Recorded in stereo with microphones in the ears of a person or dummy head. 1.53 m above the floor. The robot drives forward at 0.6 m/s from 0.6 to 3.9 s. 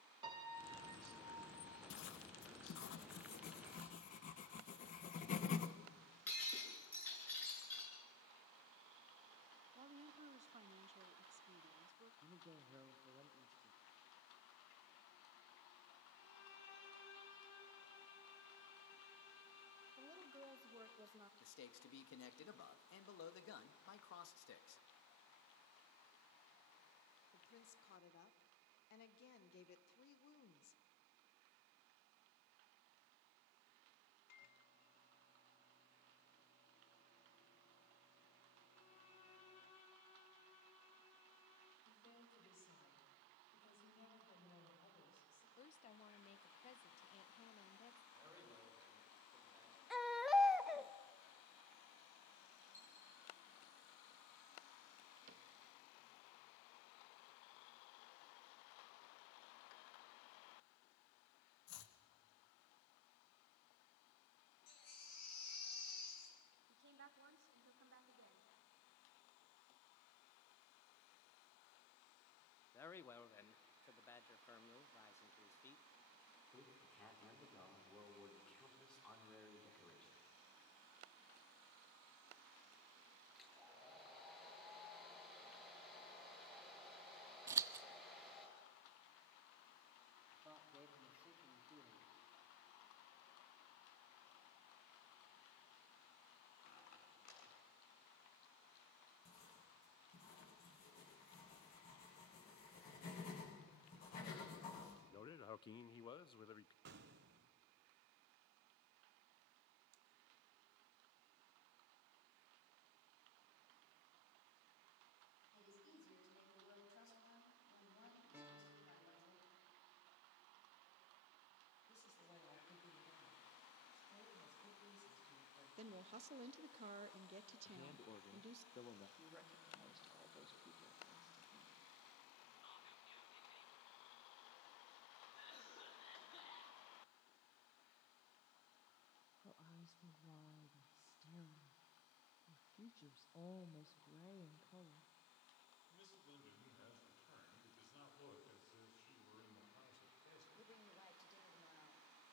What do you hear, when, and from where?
0.2 s a piano: 30° right (ahead or behind), 3 m; by 1.8 s 35° right (ahead or behind), 2.5 m
1.9 s writing: 70° left (ahead or behind), 1.0 m; by 5.8 s 50° left (ahead or behind), 1.3 m
6.3 s breaking glass: 10° left (ahead or behind), 8 m
9.8 s a woman speaking: 30° right (ahead or behind), 0.7 m
12.2 s a man speaking: 10° right (ahead or behind), 0.9 m
16.1 s a violin: 75° left (ahead or behind), 9 m
20.0 s a woman speaking: 25° right (ahead or behind), 1.6 m
21.4 s a man speaking: 75° left (ahead or behind), 1.7 m
27.3 s a woman speaking: 55° left (ahead or behind), 1.4 m
34.3 s a microwave: 55° left (ahead or behind), 2.5 m
38.7 s a violin: 35° left (ahead or behind), 2.5 m
41.9 s a woman speaking: 50° left (ahead or behind), 7 m
45.6 s a woman speaking: 35° left (ahead or behind), 0.9 m
48.1 s a man speaking: 15° right (ahead or behind), 5 m
49.9 s a baby crying: 5° right (ahead or behind), 0.9 m
52.7 s a dropped coin: 15° left (ahead or behind), 3 m
55.3 s a cupboard door: 50° right (ahead or behind), 1.5 m
61.7 s chopping: 65° left (ahead or behind), 1.6 m
64.7 s a baby crying: 65° left (ahead or behind), 6 m
66.7 s a woman speaking: 65° right (ahead or behind), 2.5 m
72.7 s a man speaking: 20° left (ahead or behind), 0.8 m
76.5 s a man speaking: 10° left (ahead or behind), 5 m
83.3 s a hair dryer: centre (ahead or behind), 9.5 m
87.5 s scissors: 20° right (ahead or behind), 0.5 m
90.3 s a man speaking: 10° right (ahead or behind), 3 m
96.6 s a squeak: 55° left (ahead or behind), 7 m
99.2 s writing: 55° left (ahead or behind), 8 m
105.0 s a man speaking: 30° left (ahead or behind), 0.6 m
106.8 s an explosion: 55° right (ahead or behind), 1.0 m
109.9 s chewing: 80° right, 1.4 m
115.5 s a woman speaking: 75° left (ahead or behind), 10 m
118.3 s a piano: 10° right (ahead or behind), 3.5 m
121.9 s a woman speaking: 15° left (ahead or behind), 8 m
125.8 s a woman speaking: 40° right (ahead or behind), 1.0 m
127.7 s a man speaking: 30° left (ahead or behind), 0.8 m
129.2 s a woman speaking: 5° right (ahead or behind), 3 m
132.6 s whispering: 35° left (ahead or behind), 1.1 m
135.3 s a cough: 30° left (ahead or behind), 3 m
139.4 s a woman speaking: 15° left (ahead or behind), 0.6 m
145.9 s a man speaking: 70° left (ahead or behind), 5.5 m
150.6 s a woman speaking: 20° left (ahead or behind), 3 m